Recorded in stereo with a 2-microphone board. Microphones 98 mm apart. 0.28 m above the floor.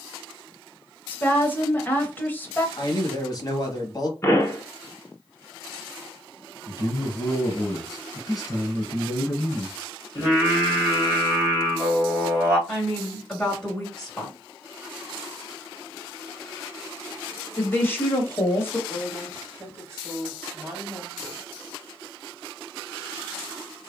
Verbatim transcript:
Spasm after spasm. I knew there was no other bulk. Begin with royal orders. At this time, they convey the news. I mean, about the weak spot. Did they shoot a hole? So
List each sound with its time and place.
1.1 s a woman speaking: 20° left (ahead or behind), 0.9 m
2.8 s a man speaking: 45° left (ahead or behind), 1.3 m
4.2 s a pop: 30° left (ahead or behind), 0.8 m
6.7 s a man speaking: 40° left (ahead or behind), 1.9 m
10.2 s singing: 25° right (ahead or behind), 1.7 m
12.7 s a woman speaking: 5° left (ahead or behind), 1.4 m
17.6 s a woman speaking: 25° left (ahead or behind), 1.1 m
18.9 s a woman speaking: 25° right (ahead or behind), 1.2 m